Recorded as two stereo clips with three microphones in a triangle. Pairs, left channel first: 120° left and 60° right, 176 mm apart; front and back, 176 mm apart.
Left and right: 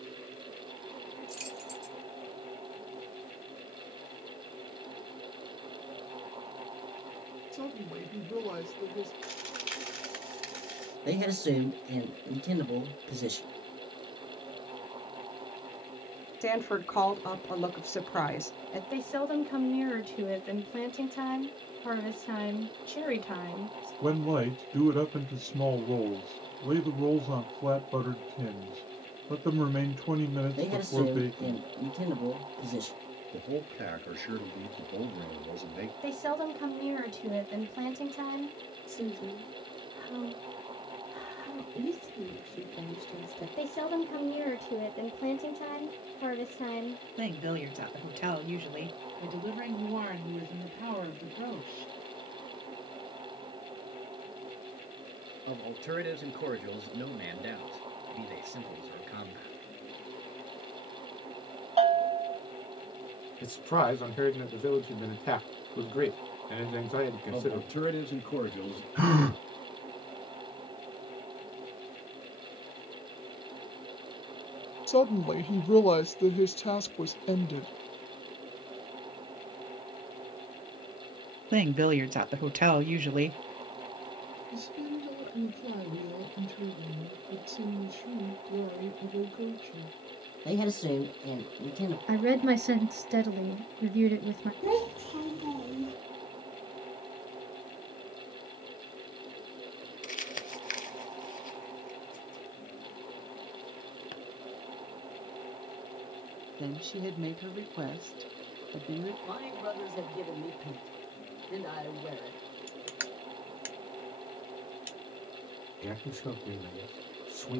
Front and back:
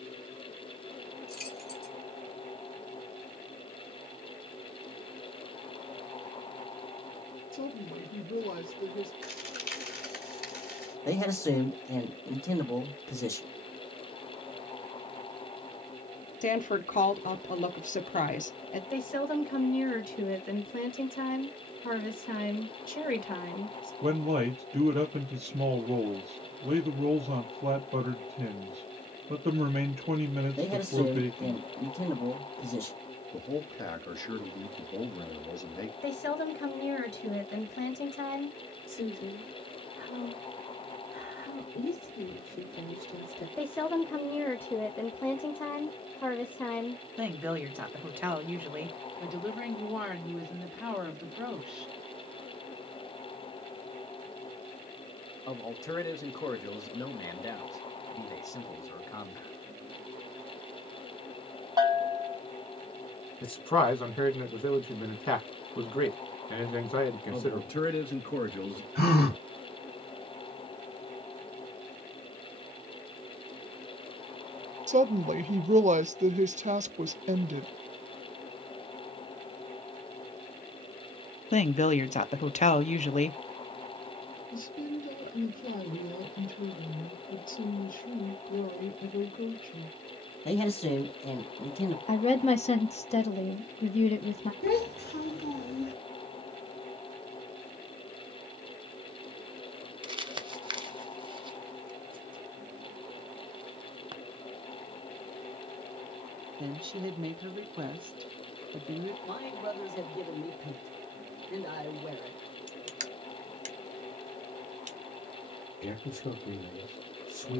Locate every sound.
1.3 s keys jangling: 25° left, 2.5 m
7.5 s a woman speaking: 35° left, 0.8 m
9.2 s a crack: 20° left, 2.5 m
11.1 s a man speaking: 75° right, 1.4 m
16.4 s a woman speaking: 45° left, 0.6 m
18.9 s a woman speaking: 40° left, 1.9 m
24.0 s a man speaking: 130° right, 1.2 m
30.6 s a man speaking: 75° right, 1.2 m
33.3 s a man speaking: 65° right, 1.0 m
36.0 s a woman speaking: 10° left, 2 m
38.9 s a woman speaking: 25° left, 2.5 m
43.6 s a woman speaking: 80° left, 0.6 m
47.2 s a woman speaking: 100° right, 1.2 m
49.2 s a woman speaking: 95° right, 1.6 m
55.5 s a man speaking: 70° right, 1.0 m
61.8 s a bell: 115° right, 1.6 m
63.4 s a man speaking: 60° left, 1.6 m
67.3 s a man speaking: 60° left, 2.0 m
69.0 s a gasp: 20° left, 3 m
74.9 s a woman speaking: 160° left, 0.5 m
81.5 s a woman speaking: 35° right, 0.6 m
84.5 s a woman speaking: 35° right, 1.3 m
90.5 s a man speaking: 55° left, 1.6 m
92.1 s a woman speaking: 50° right, 0.8 m
94.6 s a child speaking: 10° right, 1.1 m
100.0 s crumpling: 125° left, 0.5 m
106.6 s a woman speaking: 125° right, 0.5 m
109.2 s a man speaking: 25° left, 2 m
112.7 s crushing: 140° right, 0.6 m
115.8 s a man speaking: 40° left, 1.0 m